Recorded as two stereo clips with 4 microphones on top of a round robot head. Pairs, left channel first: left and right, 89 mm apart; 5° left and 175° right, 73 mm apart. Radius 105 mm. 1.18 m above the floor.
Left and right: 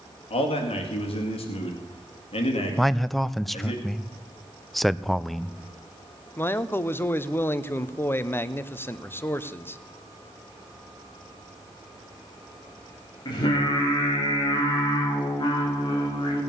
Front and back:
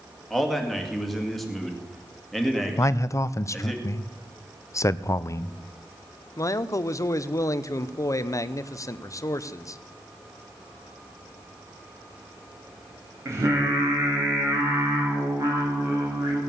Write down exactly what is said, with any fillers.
All that night he was in this mood, and in agony. Mine hath often struck me, said Pauline. My uncle was always willing to employ magnificent resources.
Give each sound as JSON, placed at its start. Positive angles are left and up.
{"t": 0.3, "sound": "a man speaking", "azimuth_deg": 95, "distance_m": 2.0}
{"t": 2.8, "sound": "a man speaking", "azimuth_deg": 0, "distance_m": 0.6}
{"t": 6.4, "sound": "a man speaking", "azimuth_deg": 30, "distance_m": 0.8}
{"t": 13.2, "sound": "singing", "azimuth_deg": 135, "distance_m": 3.0}